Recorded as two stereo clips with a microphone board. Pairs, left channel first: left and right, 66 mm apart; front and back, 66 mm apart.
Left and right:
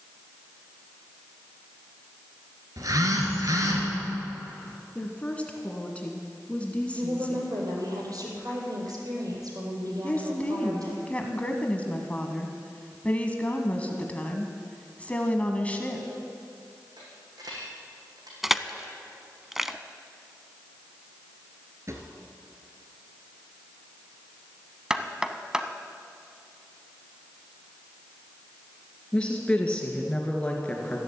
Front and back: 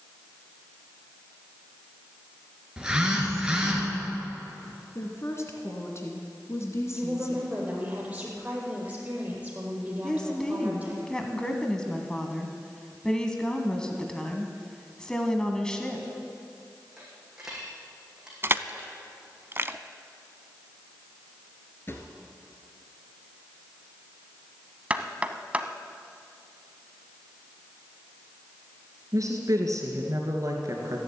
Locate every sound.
2.8 s a phone buzzing: 100° right, 2 m
5.0 s a woman speaking: 25° left, 1.9 m
6.9 s a woman speaking: 110° right, 5 m
10.0 s a woman speaking: 60° left, 1.5 m
17.0 s a dropped coin: 95° right, 4.5 m
18.4 s crushing: 175° right, 0.5 m
21.9 s a drawer: 50° right, 1.6 m
24.9 s knocking: 155° right, 0.8 m
29.1 s a woman speaking: 160° left, 2.5 m